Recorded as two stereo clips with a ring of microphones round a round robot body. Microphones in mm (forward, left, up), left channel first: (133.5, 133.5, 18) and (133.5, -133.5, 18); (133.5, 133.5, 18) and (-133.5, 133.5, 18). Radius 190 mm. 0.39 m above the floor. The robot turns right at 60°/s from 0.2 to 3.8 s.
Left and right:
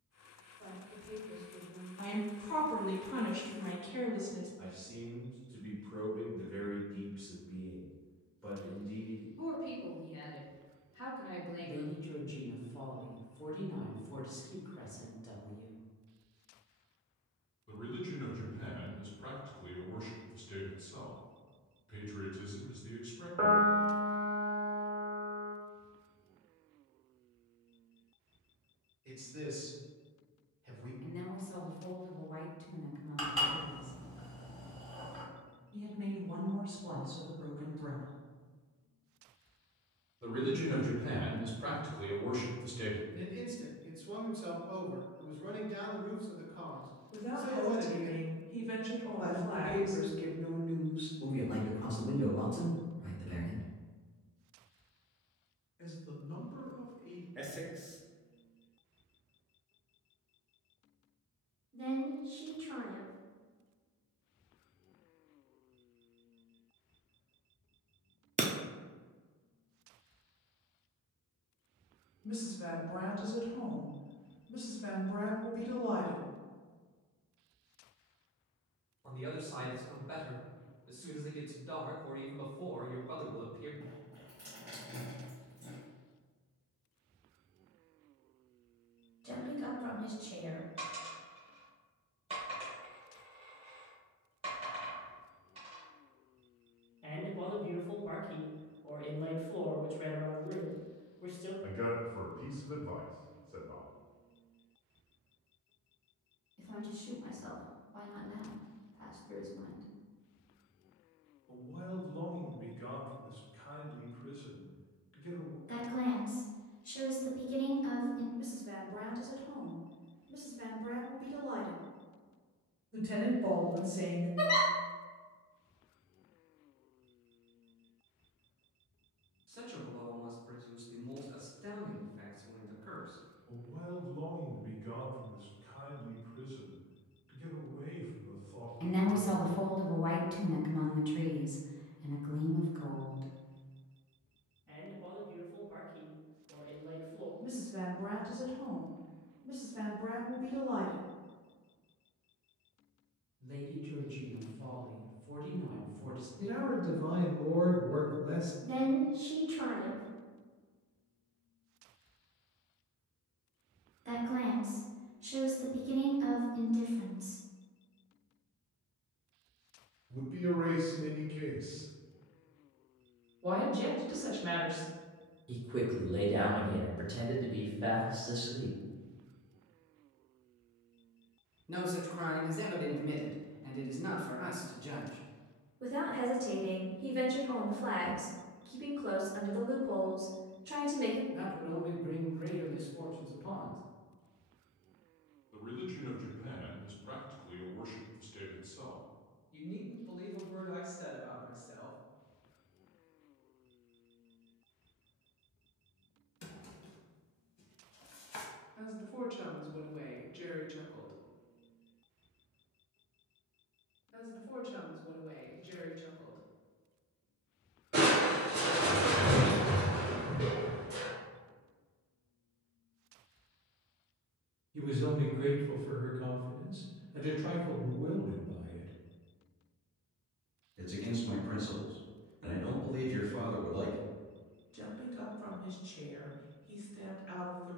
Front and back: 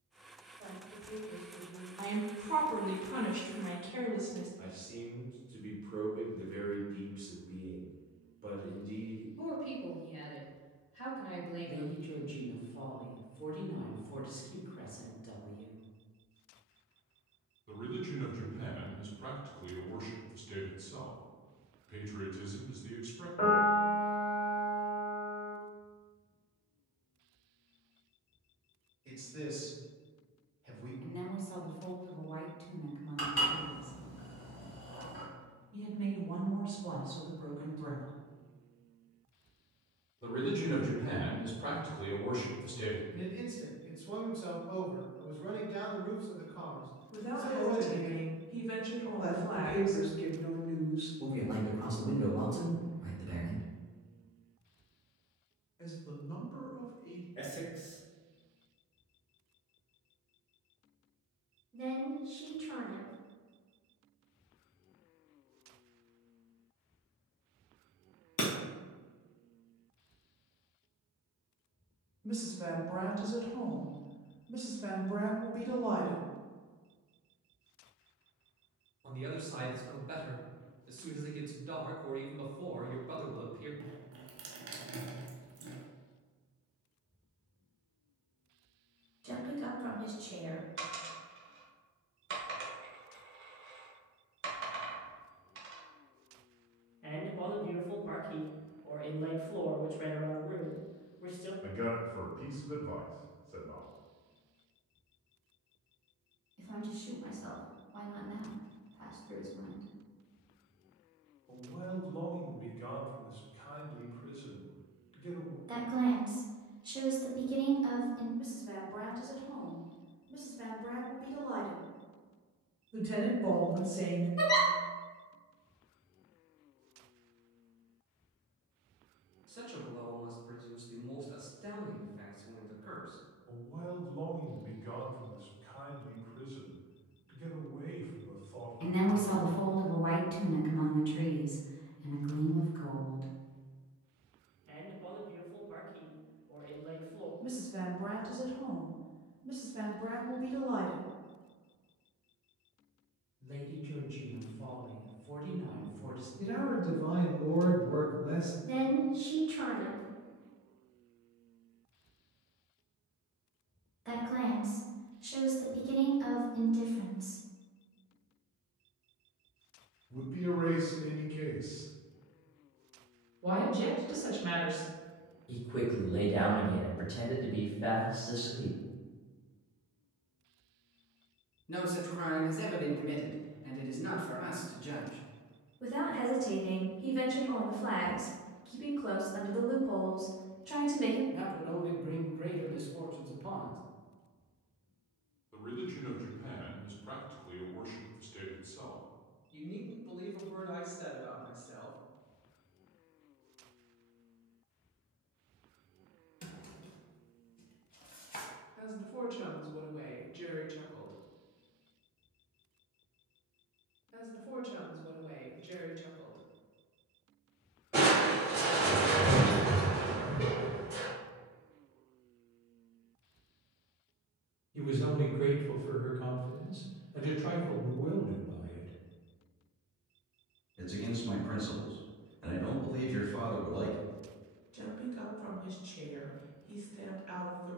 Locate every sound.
0.6 s a woman speaking: 120° right, 1.9 m; by 1.9 s 45° right, 1.9 m
2.0 s a woman speaking: 120° left, 1.0 m; by 4.5 s 135° right, 1.0 m
4.6 s a man speaking: 170° left, 1.2 m
9.4 s a woman speaking: 60° left, 1.9 m
11.6 s a woman speaking: 20° left, 1.1 m
17.7 s a man speaking: 150° left, 1.5 m
23.4 s a piano: 35° right, 0.9 m
29.1 s a man speaking: 120° right, 1.5 m
31.0 s a woman speaking: 65° left, 1.1 m
33.2 s dishes clattering: 20° left, 1.7 m
35.7 s a woman speaking: 125° right, 1.4 m
40.2 s a man speaking: 50° right, 1.3 m
43.1 s a man speaking: 85° right, 0.9 m
47.1 s a woman speaking: 30° left, 1.7 m
49.2 s a woman speaking: 10° left, 1.1 m
51.2 s a man speaking: 115° left, 1.3 m
55.8 s a man speaking: 70° left, 1.2 m
57.4 s a man speaking: 5° right, 0.8 m
61.7 s a woman speaking: 95° right, 1.1 m
68.4 s breaking glass: 25° right, 0.6 m
72.2 s a woman speaking: 105° left, 1.2 m
79.0 s a man speaking: 165° left, 0.9 m
83.8 s dripping: 175° right, 0.7 m
89.2 s a woman speaking: straight behind, 1.7 m
90.8 s a dropped coin: 155° right, 0.5 m
97.0 s a man speaking: 30° left, 1.1 m
101.6 s a man speaking: 140° right, 1.1 m
106.6 s a woman speaking: 140° right, 1.7 m
111.5 s a man speaking: 65° left, 1.4 m
115.7 s a woman speaking: 120° left, 1.0 m
118.3 s a woman speaking: 80° right, 1.2 m
122.9 s a woman speaking: 105° right, 1.4 m
124.4 s a giggle: 75° left, 1.8 m
129.5 s a man speaking: 130° right, 1.2 m
133.5 s a man speaking: 130° right, 1.9 m
138.8 s a woman speaking: 20° left, 1.9 m
144.7 s a man speaking: 170° right, 1.8 m
147.4 s a woman speaking: 155° right, 0.8 m
153.4 s a woman speaking: 105° right, 1.6 m
156.4 s a man speaking: 140° right, 1.5 m
158.6 s a woman speaking: 160° right, 1.3 m
164.1 s a woman speaking: 90° right, 1.0 m
170.1 s a man speaking: 75° right, 1.2 m
173.4 s a woman speaking: 160° right, 1.5 m
175.5 s a man speaking: 40° right, 0.9 m
181.7 s a man speaking: 15° right, 1.3 m
185.8 s a woman speaking: 90° right, 1.1 m
191.3 s a man speaking: 115° left, 1.1 m
195.5 s a man speaking: 75° left, 1.2 m
199.5 s a woman speaking: 55° left, 1.6 m
206.4 s a drawer: 65° left, 0.9 m
208.8 s a woman speaking: 30° left, 2.0 m
214.1 s a woman speaking: 130° left, 1.2 m
217.9 s crushing: 105° right, 1.3 m
224.7 s a man speaking: 120° right, 1.2 m
230.8 s a man speaking: 90° right, 1.7 m
234.7 s a woman speaking: 60° left, 2.0 m